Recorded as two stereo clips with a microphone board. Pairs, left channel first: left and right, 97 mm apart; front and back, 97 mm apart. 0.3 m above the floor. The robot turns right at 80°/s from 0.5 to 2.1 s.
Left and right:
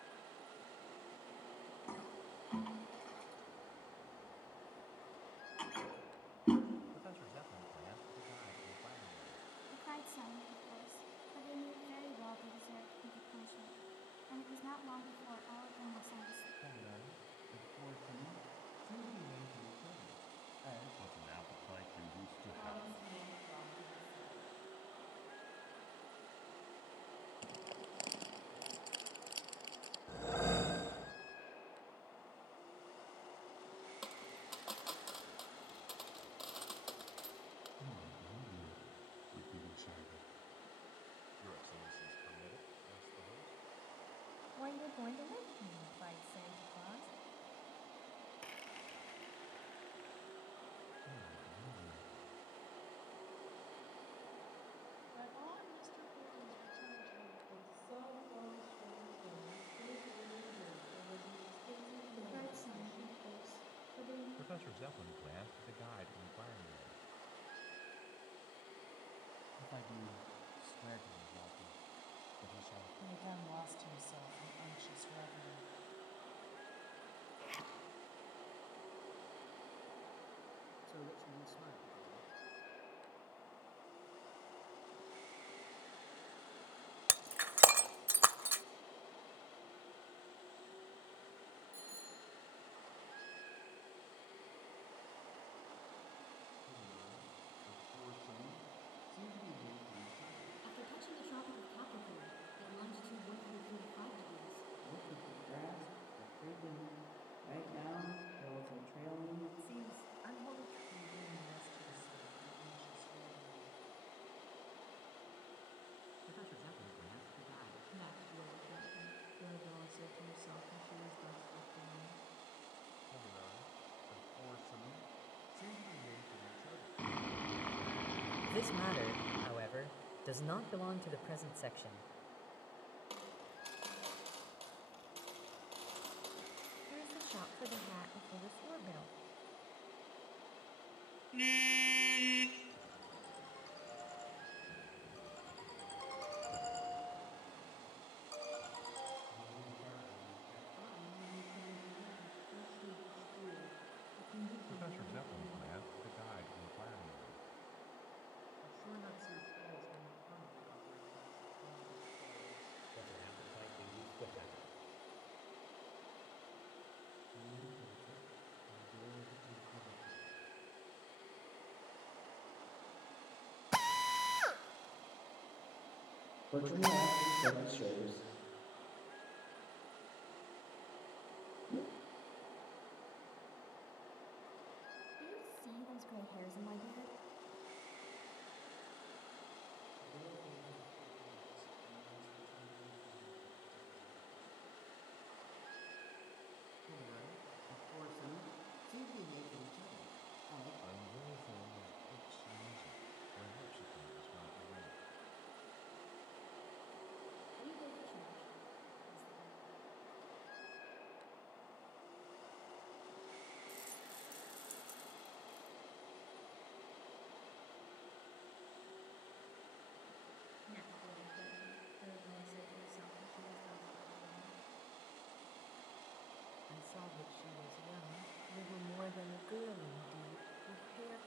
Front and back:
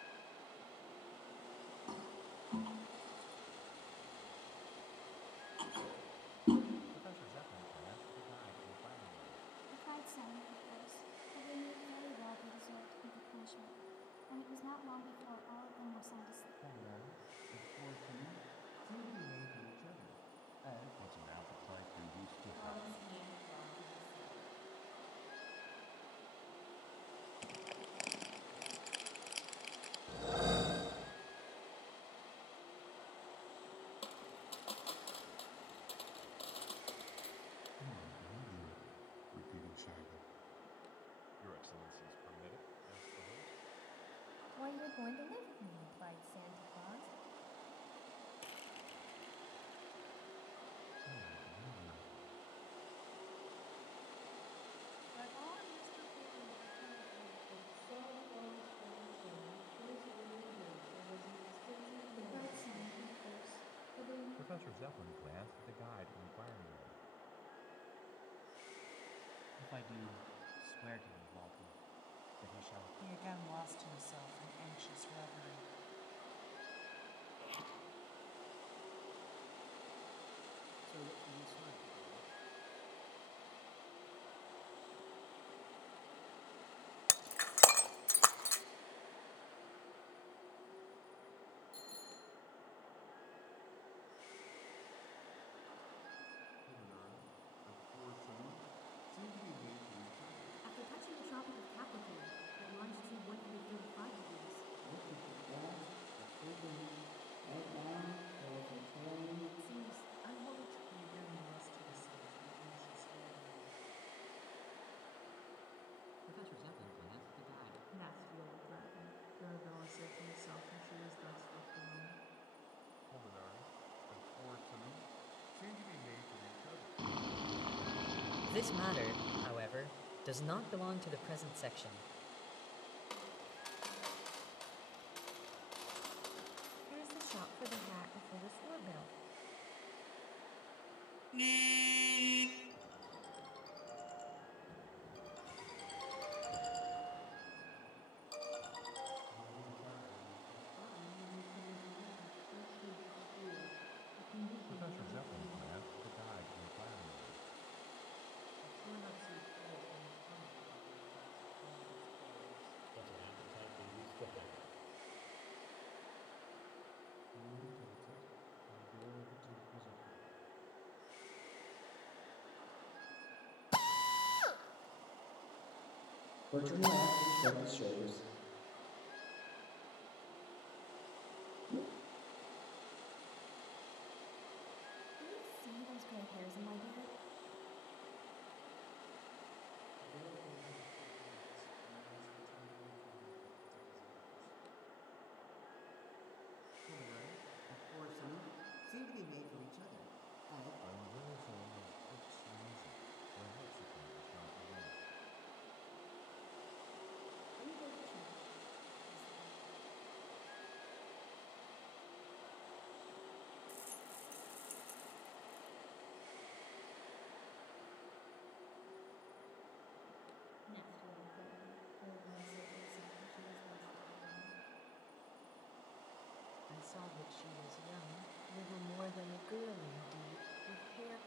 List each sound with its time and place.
1.9 s a toilet flushing: 150° left, 2.0 m; by 6.7 s 170° left, 2.0 m
6.9 s a man speaking: 35° right, 1.3 m
9.7 s a woman speaking: 25° left, 2 m
16.6 s a man speaking: 40° right, 2.0 m
21.0 s a man speaking: 150° right, 2 m
22.5 s a woman speaking: 15° right, 10 m
27.4 s crushing: 95° right, 1.0 m
30.1 s a whoosh: 145° left, 0.6 m
34.0 s a dropped coin: 5° right, 2.5 m
37.8 s a man speaking: 50° left, 3 m
41.4 s a man speaking: 130° right, 0.9 m
44.6 s a woman speaking: 145° right, 1.6 m
48.4 s a rattle: 10° left, 1.6 m
51.0 s a man speaking: 70° left, 1.8 m
55.1 s a woman speaking: 65° right, 1.8 m
57.5 s a woman speaking: 135° right, 8.5 m
62.2 s a woman speaking: 40° right, 5.5 m
64.4 s a man speaking: 170° right, 0.9 m
69.6 s a man speaking: 105° left, 1.6 m
73.0 s a woman speaking: 100° right, 2.0 m
77.4 s a zipper: straight behind, 3.5 m
80.9 s a man speaking: 135° left, 3 m
87.1 s breaking glass: 40° right, 0.6 m
91.7 s a bicycle bell: 25° right, 8 m
96.7 s a man speaking: 50° right, 3.5 m
100.6 s a woman speaking: 65° left, 4.5 m
104.8 s a man speaking: 155° right, 6.5 m
109.6 s a woman speaking: 25° left, 2 m
110.9 s a woman speaking: 120° right, 4.5 m
116.3 s a man speaking: 150° left, 3.5 m
117.9 s a woman speaking: 120° right, 4 m
123.1 s a man speaking: 115° left, 1.4 m
127.0 s boiling: 160° left, 1.9 m
128.5 s a man speaking: 90° left, 1.0 m
133.1 s a dropped coin: 85° right, 7 m
136.9 s a woman speaking: 145° right, 1.0 m
141.3 s a car horn: 170° left, 2.5 m
142.7 s a ringtone: 25° left, 8.5 m
149.3 s a man speaking: 25° right, 7 m
150.8 s a woman speaking: 35° right, 4 m
154.7 s a man speaking: 155° left, 1.2 m
158.6 s a woman speaking: 140° right, 5 m
162.9 s a man speaking: 150° left, 5 m
167.3 s a man speaking: 140° right, 7 m
173.7 s a drill: 5° right, 0.7 m
176.5 s a man speaking: 15° left, 9.5 m
181.7 s a whoosh: 145° left, 1.0 m
185.2 s a woman speaking: 130° left, 2.0 m
190.0 s a man speaking: 120° right, 8 m
196.9 s a man speaking: 130° right, 3.5 m
200.8 s a man speaking: 165° left, 1.1 m
207.6 s a woman speaking: 60° left, 7 m
213.7 s a rattle: 115° left, 1.1 m
220.7 s a woman speaking: 5° right, 4 m
226.7 s a woman speaking: 105° right, 1.0 m